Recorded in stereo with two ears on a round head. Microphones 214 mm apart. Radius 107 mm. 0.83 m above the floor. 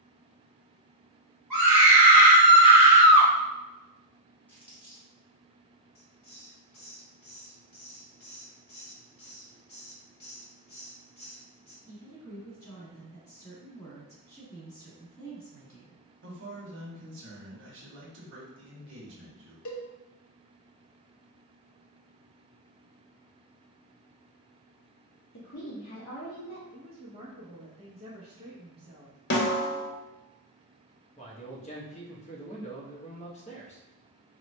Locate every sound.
1.5 s a scream: 5° left (ahead or behind), 1.6 m; by 3.3 s 30° left (ahead or behind), 1.1 m
4.5 s crumpling: 10° left (ahead or behind), 1.4 m
6.0 s a hiss: 25° left (ahead or behind), 1.1 m
11.9 s a woman speaking: 15° left (ahead or behind), 1.5 m
16.2 s a man speaking: 50° right (ahead or behind), 1.2 m
19.6 s a cowbell: 60° left (ahead or behind), 0.6 m
25.3 s a woman speaking: 45° left (ahead or behind), 0.8 m
26.7 s a woman speaking: 25° right (ahead or behind), 0.7 m
29.3 s a snare drum: 45° left (ahead or behind), 0.6 m
31.2 s a man speaking: 30° left (ahead or behind), 0.8 m